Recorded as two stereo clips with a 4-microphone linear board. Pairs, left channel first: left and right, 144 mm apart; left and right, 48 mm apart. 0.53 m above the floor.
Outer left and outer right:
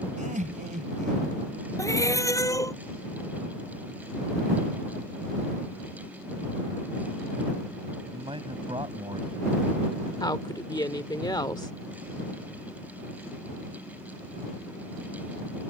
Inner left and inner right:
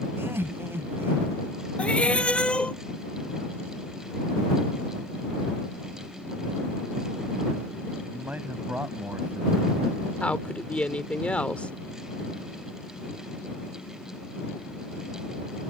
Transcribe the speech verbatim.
Help! Might have brought more today. How could it be anything else?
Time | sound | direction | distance
0.2 | laughter | 60° right (ahead or behind) | ?
1.8 | a cat meowing | 20° left (ahead or behind) | ?
8.1 | a man speaking | 35° right (ahead or behind) | ?
10.2 | a woman speaking | 30° left (ahead or behind) | ?